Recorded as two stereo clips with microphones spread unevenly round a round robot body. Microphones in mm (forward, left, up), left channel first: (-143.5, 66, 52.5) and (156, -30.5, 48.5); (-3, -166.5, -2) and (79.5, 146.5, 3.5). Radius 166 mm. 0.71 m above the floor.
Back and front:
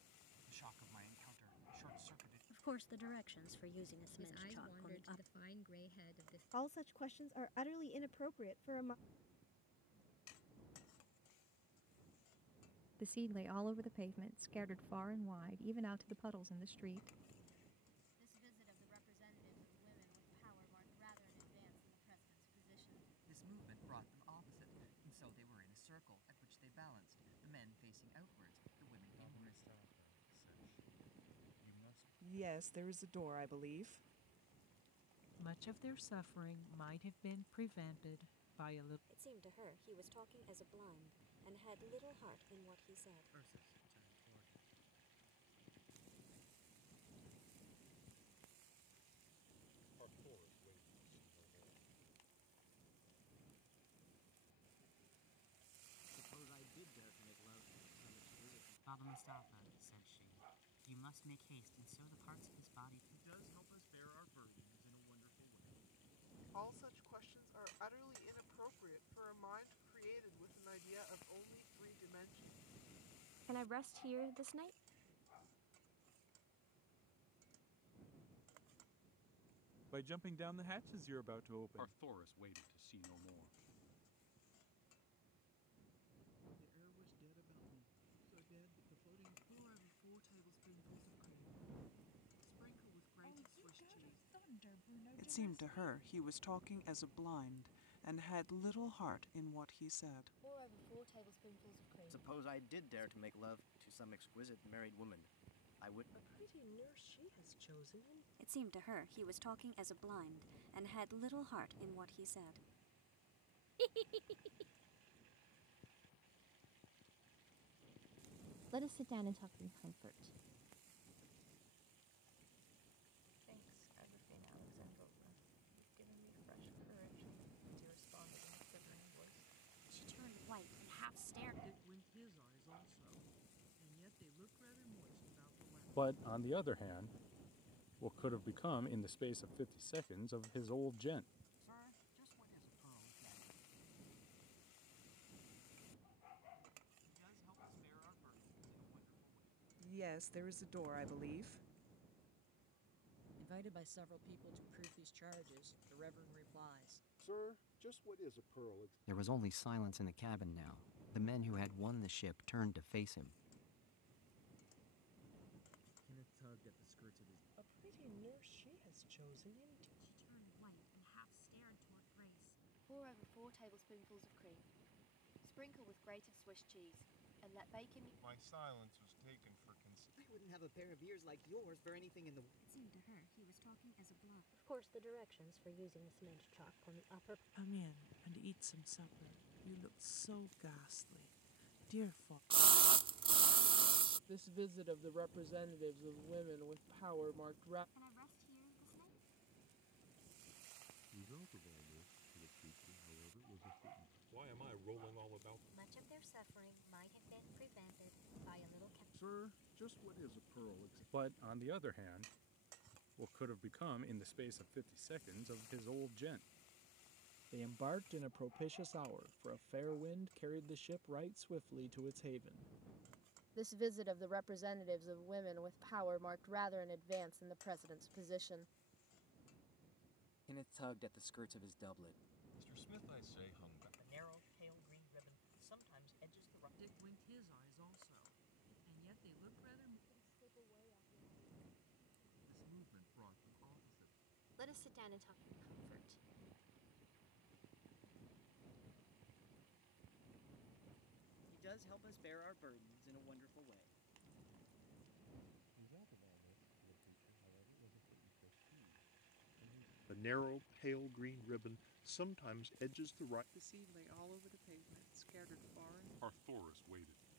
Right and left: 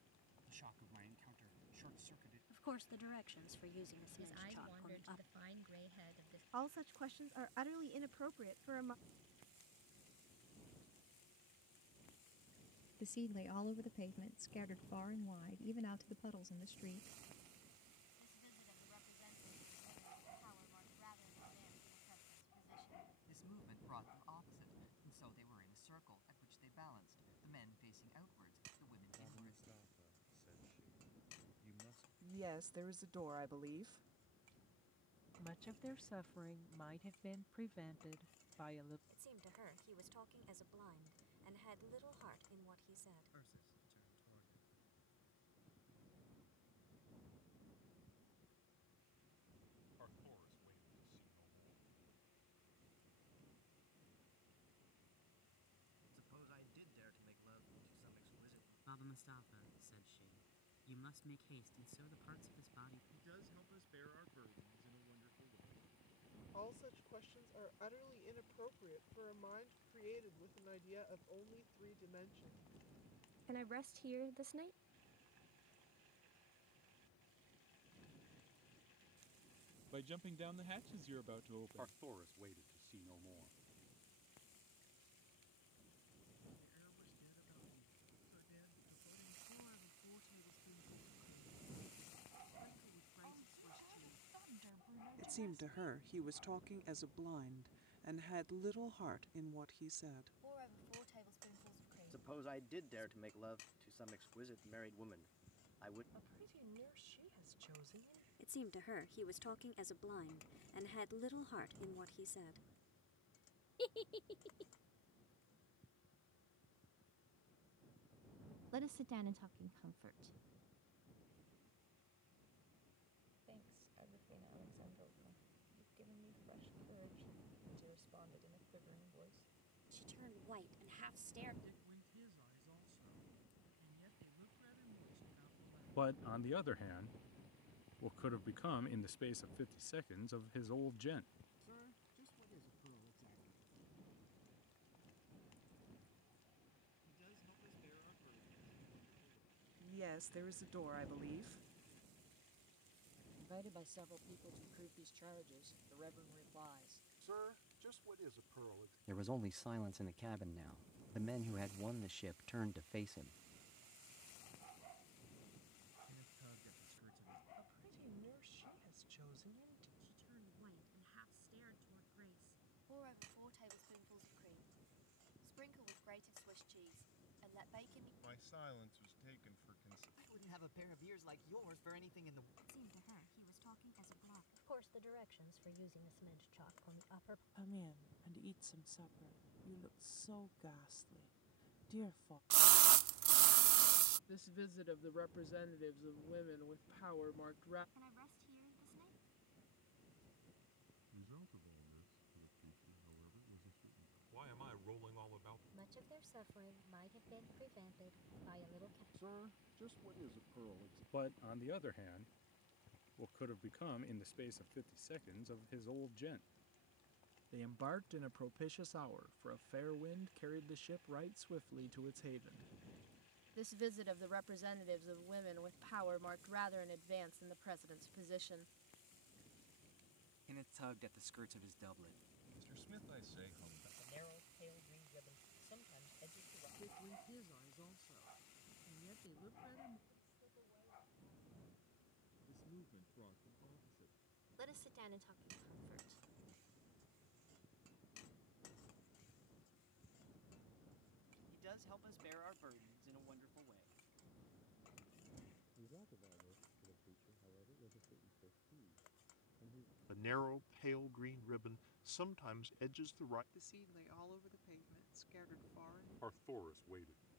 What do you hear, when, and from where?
0.5 s a man speaking: 10° left
2.5 s a woman speaking: 145° right
4.2 s a woman speaking: 100° left
6.5 s a woman speaking: 100° left
13.0 s a woman speaking: 95° right
18.2 s a woman speaking: 75° right
23.3 s a woman speaking: 70° right
29.2 s a man speaking: 165° left
32.2 s a woman speaking: 10° left
35.4 s a woman speaking: 170° left
39.1 s a woman speaking: 55° left
43.3 s a man speaking: 70° right
50.0 s a man speaking: 130° right
56.1 s a man speaking: 85° left
58.9 s a man speaking: 165° right
63.1 s a man speaking: 130° left
66.5 s a woman speaking: 175° right
73.5 s a woman speaking: 15° left
79.9 s a man speaking: 45° left
81.8 s a man speaking: 160° left
86.6 s a man speaking: 90° right
89.5 s a woman speaking: 145° right
93.2 s a woman speaking: 100° left
95.2 s a woman speaking: 135° left
100.4 s a woman speaking: 120° right
102.1 s a man speaking: 170° left
106.1 s a woman speaking: 110° left
108.4 s a woman speaking: 50° right
113.8 s a giggle: 30° right
118.7 s a woman speaking: 55° left
123.5 s a woman speaking: 5° left
129.9 s a woman speaking: 10° left
131.6 s a woman speaking: 70° left
136.0 s a man speaking: 125° right
141.6 s a man speaking: 170° right
147.1 s a man speaking: 40° right
149.8 s a woman speaking: 35° left
153.4 s a woman speaking: 5° left
157.2 s a man speaking: 95° left
159.1 s a man speaking: 165° left
166.0 s a man speaking: 60° left
167.6 s a woman speaking: 50° left
170.0 s a woman speaking: 130° left
172.9 s a woman speaking: 75° left
178.2 s a man speaking: 50° right
180.2 s a man speaking: 140° right
182.6 s a woman speaking: 135° right
184.5 s a woman speaking: 105° right
187.6 s a woman speaking: 175° right
192.5 s a splash: 55° left
194.3 s a woman speaking: 80° right
197.9 s a woman speaking: 120° left
201.1 s a man speaking: 60° left
204.3 s a man speaking: 45° left
205.7 s a woman speaking: 155° left
209.1 s a man speaking: 145° left
211.1 s a man speaking: 55° right
217.5 s a man speaking: 45° left
223.6 s a woman speaking: 55° left
230.5 s a man speaking: 90° left
232.6 s a man speaking: 130° left
234.0 s a man speaking: 175° right
236.8 s a woman speaking: 25° right
240.1 s a woman speaking: 120° right
242.5 s a woman speaking: 35° right
244.6 s a woman speaking: 30° left
251.5 s a man speaking: 105° left
255.8 s a man speaking: 20° right
260.1 s a man speaking: 140° right
263.5 s a woman speaking: 70° right
266.2 s a man speaking: 25° right